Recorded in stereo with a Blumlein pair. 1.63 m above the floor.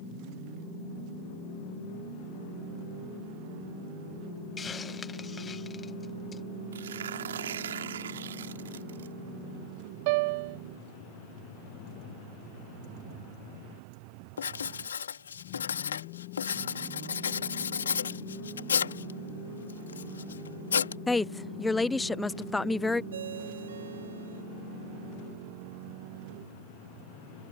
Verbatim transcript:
Faith, your ladyship must have thought me very...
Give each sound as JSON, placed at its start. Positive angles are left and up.
{"t": 4.6, "sound": "a hiss", "azimuth_deg": 20}
{"t": 6.7, "sound": "tearing paper", "azimuth_deg": -65}
{"t": 10.1, "sound": "a piano", "azimuth_deg": -45}
{"t": 14.4, "sound": "writing", "azimuth_deg": 70}
{"t": 21.1, "sound": "a woman speaking", "azimuth_deg": 10}
{"t": 23.1, "sound": "a ringtone", "azimuth_deg": -65}